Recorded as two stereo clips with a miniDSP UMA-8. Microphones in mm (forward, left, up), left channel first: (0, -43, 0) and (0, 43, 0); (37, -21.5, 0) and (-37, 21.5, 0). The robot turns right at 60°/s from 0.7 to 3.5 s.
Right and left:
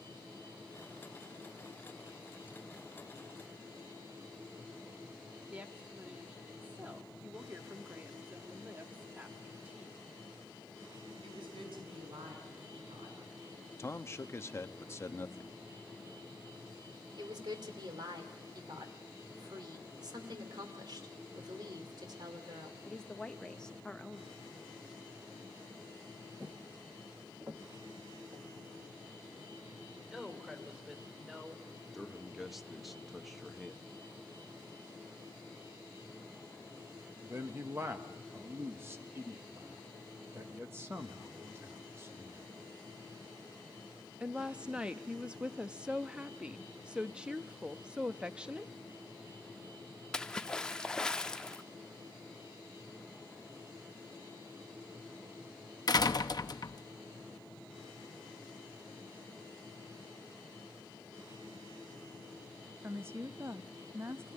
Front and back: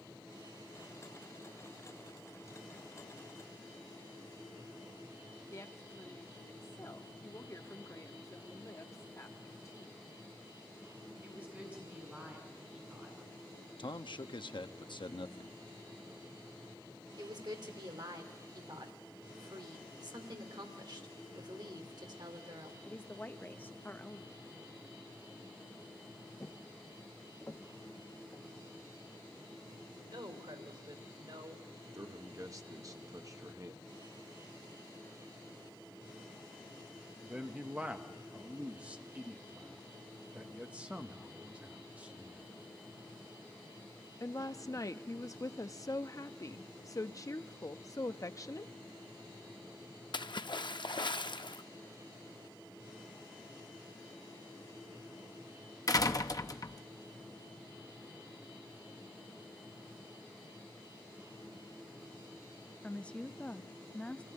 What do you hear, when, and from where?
5.5 s a woman speaking: 20° left, 1.6 m
11.2 s a woman speaking: 75° left, 7.5 m
13.8 s a man speaking: 35° right, 0.8 m
17.2 s a woman speaking: 120° left, 2.5 m
22.9 s a woman speaking: 20° right, 0.9 m
26.4 s footsteps: 25° left, 1.3 m; by 29.9 s 35° left, 4.5 m
30.0 s a man speaking: 165° left, 3.5 m
31.9 s a man speaking: straight behind, 0.9 m
37.2 s a man speaking: 90° left, 1.1 m
44.2 s a woman speaking: 15° left, 0.7 m
50.1 s a splash: 10° right, 0.5 m
55.9 s a door slam: 65° right, 0.7 m
62.8 s a woman speaking: 40° left, 0.5 m